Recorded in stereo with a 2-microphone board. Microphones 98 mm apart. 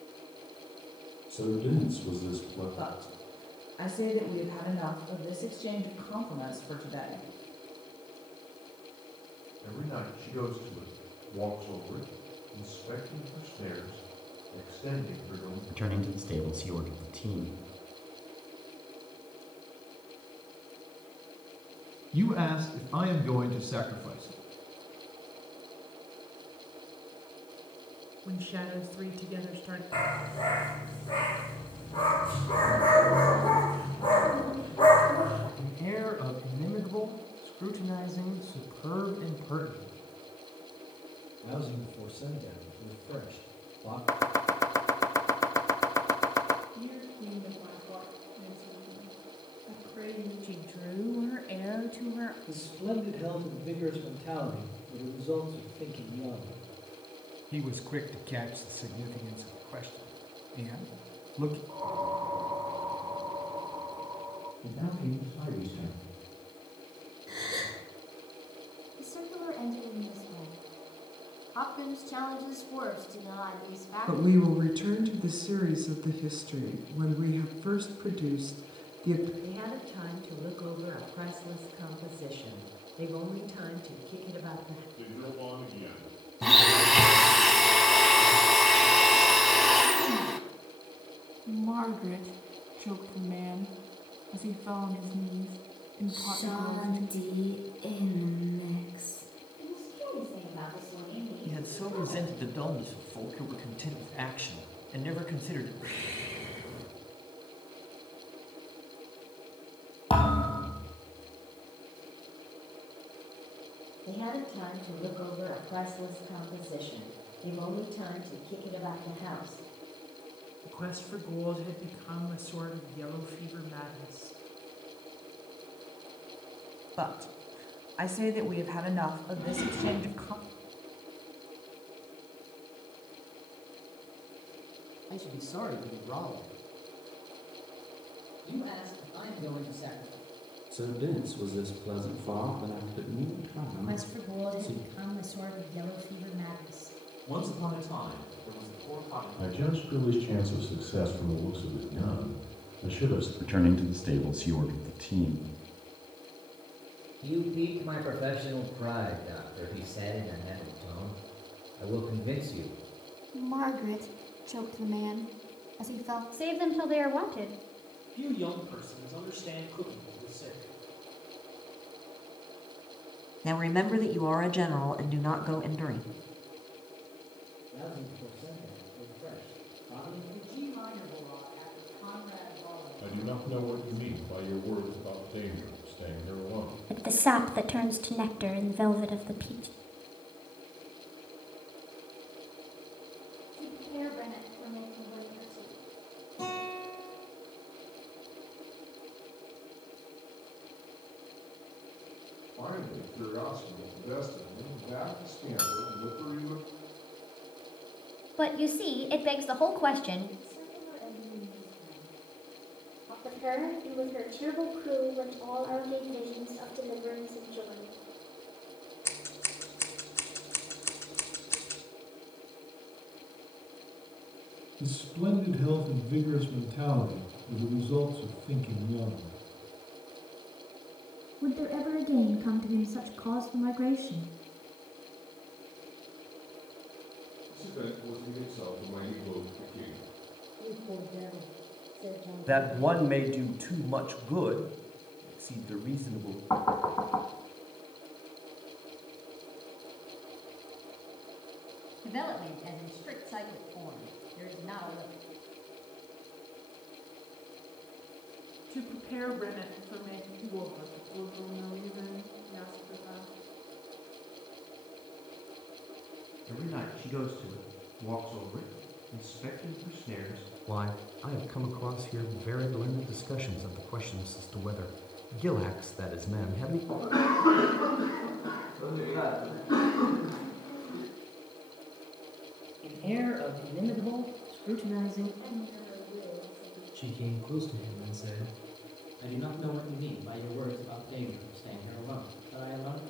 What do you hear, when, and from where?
1.3 s a man speaking: 70° left (ahead or behind), 5 m; by 2.7 s 65° left (ahead or behind), 4 m
2.8 s a woman speaking: 40° left (ahead or behind), 4 m
9.6 s a man speaking: 70° left (ahead or behind), 9 m
15.7 s a man speaking: 10° right (ahead or behind), 1.9 m
22.1 s a man speaking: 20° right (ahead or behind), 2.5 m
28.2 s a woman speaking: 25° right (ahead or behind), 1.9 m
29.9 s a dog barking: 50° left (ahead or behind), 6 m
35.6 s a man speaking: 30° left (ahead or behind), 1.9 m
41.4 s a man speaking: 60° left (ahead or behind), 3.5 m
44.1 s chopping: 30° left (ahead or behind), 0.7 m
46.7 s a woman speaking: 40° right (ahead or behind), 4 m
50.4 s a woman speaking: 20° left (ahead or behind), 1.3 m
52.5 s a man speaking: 5° left (ahead or behind), 4.5 m
57.5 s a man speaking: 20° right (ahead or behind), 1.4 m
61.7 s a whoosh: 45° right (ahead or behind), 0.9 m
64.6 s a man speaking: 45° left (ahead or behind), 7 m
67.3 s a gasp: 40° right (ahead or behind), 5 m
69.0 s a woman speaking: 35° left (ahead or behind), 2 m
74.1 s a woman speaking: 55° right (ahead or behind), 1.8 m
79.4 s a woman speaking: 55° right (ahead or behind), 3 m
85.0 s a man speaking: 60° left (ahead or behind), 7 m
86.4 s a blender: centre (ahead or behind), 1.1 m
91.5 s a woman speaking: 20° right (ahead or behind), 1.4 m
96.1 s a woman speaking: 50° left (ahead or behind), 3 m
99.6 s a woman speaking: 40° left (ahead or behind), 5 m
101.5 s a man speaking: 15° left (ahead or behind), 1.8 m
105.8 s a bird: 25° left (ahead or behind), 5 m
110.1 s a thud: 70° left (ahead or behind), 3.5 m
114.0 s a woman speaking: 50° left (ahead or behind), 5.5 m
120.7 s a woman speaking: 20° left (ahead or behind), 2 m
127.0 s a woman speaking: 30° right (ahead or behind), 1.2 m
129.3 s a drawer: 80° left, 9 m
135.1 s a man speaking: 40° left (ahead or behind), 1.8 m
138.4 s a man speaking: 65° left (ahead or behind), 4.5 m
140.7 s a man speaking: 55° right (ahead or behind), 3 m
143.7 s a woman speaking: 45° right (ahead or behind), 3 m
147.3 s a man speaking: 40° left (ahead or behind), 7.5 m
149.4 s a man speaking: 65° left (ahead or behind), 5.5 m
153.4 s a man speaking: 10° right (ahead or behind), 1.3 m
157.2 s a man speaking: 55° right (ahead or behind), 3.5 m
163.3 s a woman speaking: 35° right (ahead or behind), 1.1 m
166.3 s a woman speaking: 15° right (ahead or behind), 1.0 m
168.2 s a man speaking: 20° left (ahead or behind), 5.5 m
173.4 s a woman speaking: 10° left (ahead or behind), 1.2 m
177.7 s a man speaking: 20° left (ahead or behind), 5.5 m
180.3 s a woman speaking: 75° left (ahead or behind), 8 m
183.0 s a man speaking: 75° left (ahead or behind), 4 m
186.9 s a woman speaking: 20° right (ahead or behind), 1.0 m
193.6 s a woman speaking: 50° left (ahead or behind), 7.5 m
196.4 s a guitar: 45° left (ahead or behind), 7.5 m
202.6 s a man speaking: 50° left (ahead or behind), 9 m
205.6 s a bell: 10° right (ahead or behind), 0.7 m
208.4 s a woman speaking: 15° left (ahead or behind), 1.0 m
210.4 s a woman speaking: 55° left (ahead or behind), 8 m
213.2 s a woman speaking: 20° right (ahead or behind), 4.5 m
219.1 s scissors: 25° left (ahead or behind), 1.1 m
224.8 s a man speaking: 55° right (ahead or behind), 2.5 m
231.4 s a woman speaking: 30° right (ahead or behind), 2.5 m
237.5 s a man speaking: 50° left (ahead or behind), 6.5 m
240.6 s a woman speaking: 25° right (ahead or behind), 3.5 m
242.5 s a man speaking: 20° right (ahead or behind), 1.3 m
246.5 s knocking: 40° left (ahead or behind), 1.2 m
252.0 s a woman speaking: 10° left (ahead or behind), 1.5 m
258.7 s a woman speaking: 20° left (ahead or behind), 3 m
260.4 s a woman speaking: 25° left (ahead or behind), 3 m
266.5 s a man speaking: 15° left (ahead or behind), 2.5 m
270.7 s a man speaking: 10° left (ahead or behind), 1.6 m
276.9 s a cough: 45° left (ahead or behind), 2.5 m
282.8 s a man speaking: centre (ahead or behind), 4.5 m
285.4 s a woman speaking: 45° left (ahead or behind), 4.5 m
286.9 s a man speaking: 45° right (ahead or behind), 4 m
289.2 s a man speaking: 60° left (ahead or behind), 3.5 m